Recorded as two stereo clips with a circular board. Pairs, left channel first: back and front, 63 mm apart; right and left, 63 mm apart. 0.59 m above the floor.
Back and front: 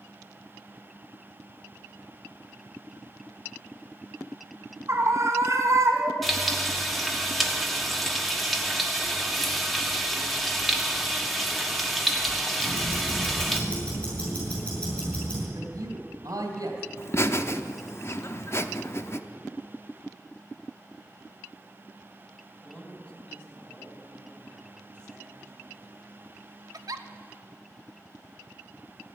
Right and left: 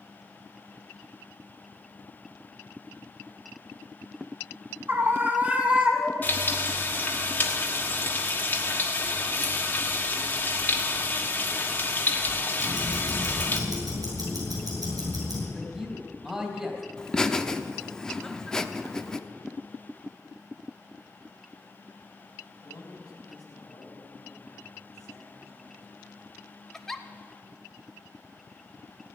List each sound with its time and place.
4.9 s a scream: 35° left, 2 m; by 6.1 s 10° left, 2.0 m
6.2 s frying: 90° right, 1.4 m
12.6 s ticking: 110° left, 7 m
15.5 s a man speaking: 10° left, 3 m
17.0 s laughter: 165° right, 0.8 m
22.6 s a man speaking: 115° right, 4 m
26.7 s a giggle: 5° right, 0.8 m